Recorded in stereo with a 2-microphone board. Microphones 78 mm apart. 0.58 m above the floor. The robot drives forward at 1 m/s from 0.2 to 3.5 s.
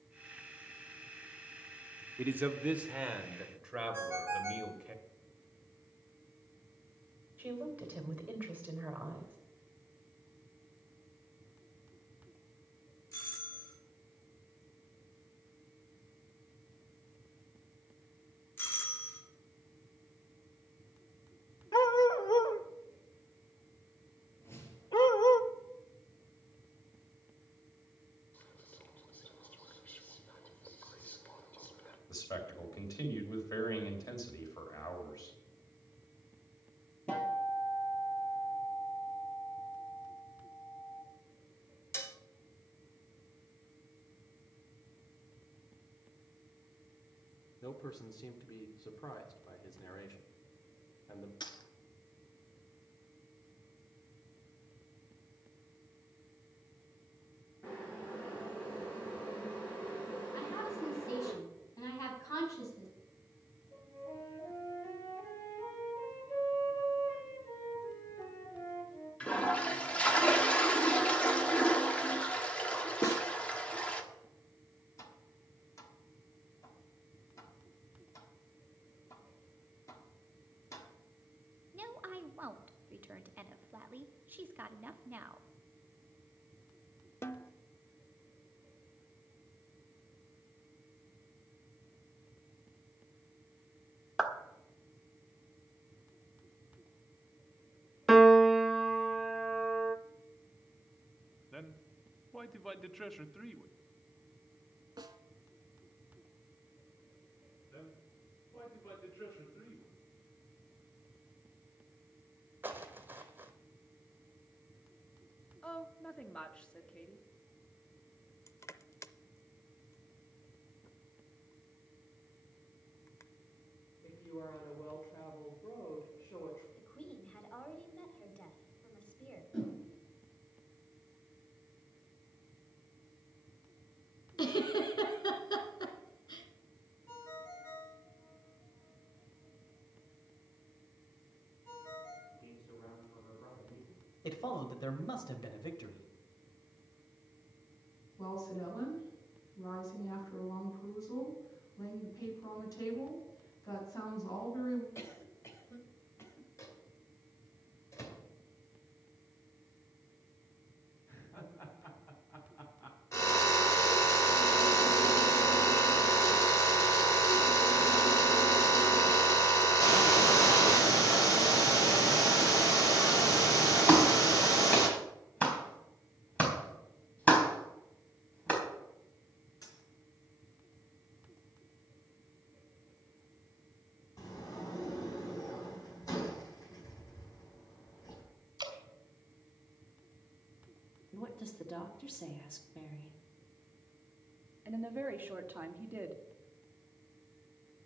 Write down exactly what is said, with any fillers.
It is of this hand that the traveller the meal carries. She looked at him with interest in her eyes. The spectacle continued with varying intensity for hours. No person seemed to be surprised by his narration, and the I have a sensation, and I have consciousness. No, I won't, returned Enna flatly. She's got enough now. Then why divide the treasure three ways? Then why divide the treasure three ways? Oh, nothing much, said Katie. If you are on a well-traveled road, show it. The queen had already met her death from a spear. It followed that there must have been a victory. Well, said Ellen, rising after a long perusal, laying the paper on the table. That sounds all very... What does the doctor say? Asked Mary. And in a very short time he did.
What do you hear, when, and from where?
2.2 s a man speaking: 30° right (ahead or behind), 0.9 m; by 4.9 s 15° right (ahead or behind), 2.0 m
3.9 s a ringtone: 35° right (ahead or behind), 1.0 m
7.4 s a woman speaking: 25° right (ahead or behind), 3 m
13.1 s a doorbell: 45° left (ahead or behind), 3 m
18.6 s a doorbell: 30° left (ahead or behind), 1.9 m
21.7 s a dog barking: 65° left (ahead or behind), 0.7 m
24.4 s a whoosh: 35° left (ahead or behind), 3 m
28.3 s whispering: 25° left (ahead or behind), 1.7 m
32.1 s a man speaking: 55° left (ahead or behind), 2.5 m
37.1 s a guitar: 15° left (ahead or behind), 4 m
41.9 s dishes clattering: 35° left (ahead or behind), 0.9 m
47.6 s a man speaking: 55° left (ahead or behind), 1.2 m
51.4 s a dropped coin: 80° left, 1.5 m
57.6 s boiling: 25° left (ahead or behind), 6.5 m
60.3 s a woman speaking: 50° left (ahead or behind), 5 m
63.7 s a flute: 40° left (ahead or behind), 8 m
69.2 s a toilet flushing: 15° left (ahead or behind), 1.3 m
73.0 s a snare drum: 50° left (ahead or behind), 2.5 m
75.0 s tapping: 40° left (ahead or behind), 1.5 m
81.7 s a woman speaking: 25° right (ahead or behind), 0.9 m
87.2 s a snare drum: 35° left (ahead or behind), 0.6 m
94.2 s a clap: 5° right (ahead or behind), 1.3 m
98.1 s a piano: centre (ahead or behind), 0.6 m
101.5 s a man speaking: centre (ahead or behind), 0.7 m
105.0 s a snare drum: 65° right (ahead or behind), 1.1 m
107.7 s a man speaking: 35° left (ahead or behind), 8 m
112.6 s footsteps: 25° right (ahead or behind), 1.4 m
115.6 s a woman speaking: 15° left (ahead or behind), 1.0 m
118.5 s crushing: 40° left (ahead or behind), 0.5 m
124.0 s a woman speaking: 40° left (ahead or behind), 2.5 m
126.8 s a woman speaking: 15° left (ahead or behind), 1.9 m
129.5 s a whoosh: 10° left (ahead or behind), 7.5 m
134.4 s a giggle: 70° left (ahead or behind), 1.6 m
137.1 s a ringtone: 30° left (ahead or behind), 3 m
142.3 s a man speaking: 65° left (ahead or behind), 5 m
144.2 s a man speaking: 70° left (ahead or behind), 2 m
148.2 s a woman speaking: 50° left (ahead or behind), 4.5 m
154.9 s a cough: 35° left (ahead or behind), 2.5 m
156.6 s a microwave: 40° left (ahead or behind), 2.5 m
161.1 s laughter: 30° left (ahead or behind), 4 m
163.1 s a drill: 40° left (ahead or behind), 2.5 m
169.8 s a hiss: 45° left (ahead or behind), 5.5 m
173.9 s a clap: 20° left (ahead or behind), 3.5 m
179.6 s a dropped coin: 50° left (ahead or behind), 4 m
184.2 s a sliding door: 50° left (ahead or behind), 4.5 m
188.6 s dripping: 70° right (ahead or behind), 2.5 m
191.1 s a woman speaking: 20° left (ahead or behind), 1.5 m
194.7 s a woman speaking: 25° right (ahead or behind), 1.2 m